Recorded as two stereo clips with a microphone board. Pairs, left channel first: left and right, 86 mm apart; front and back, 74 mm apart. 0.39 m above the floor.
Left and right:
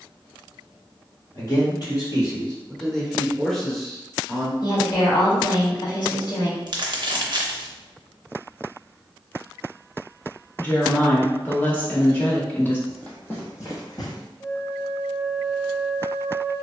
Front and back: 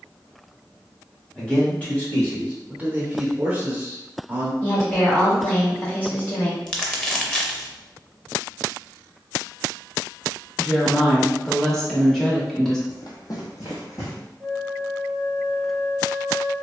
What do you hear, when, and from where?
1.4 s a man speaking: 75° left, 1.3 m; by 2.5 s 60° left, 2.5 m
2.7 s a man speaking: 170° left, 0.8 m
4.6 s a woman speaking: 65° left, 1.5 m
6.7 s crumpling: 80° right, 0.6 m
10.6 s a woman speaking: 80° left, 0.8 m
12.9 s running footsteps: 5° left, 0.7 m; by 14.2 s 45° left, 1.2 m
14.4 s a flute: 105° left, 1.4 m